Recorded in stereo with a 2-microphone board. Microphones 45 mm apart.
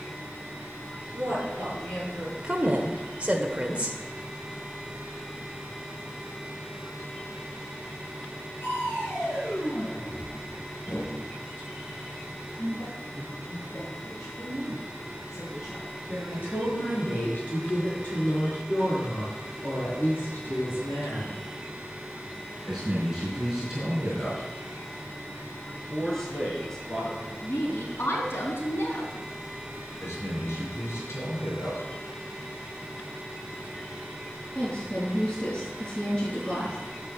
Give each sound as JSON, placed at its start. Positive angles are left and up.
{"t": 1.1, "sound": "a woman speaking", "side_deg": 25, "distance_m": 6.5}
{"t": 2.4, "sound": "a woman speaking", "side_deg": -30, "distance_m": 1.3}
{"t": 8.6, "sound": "crushing", "side_deg": 60, "distance_m": 5.0}
{"t": 12.6, "sound": "a woman speaking", "side_deg": 5, "distance_m": 4.0}
{"t": 16.3, "sound": "a woman speaking", "side_deg": 45, "distance_m": 5.5}
{"t": 22.7, "sound": "a man speaking", "side_deg": -10, "distance_m": 4.0}
{"t": 25.9, "sound": "a man speaking", "side_deg": 10, "distance_m": 4.5}
{"t": 27.4, "sound": "a woman speaking", "side_deg": 60, "distance_m": 3.5}
{"t": 30.0, "sound": "a man speaking", "side_deg": 75, "distance_m": 5.5}
{"t": 34.5, "sound": "a woman speaking", "side_deg": 20, "distance_m": 6.5}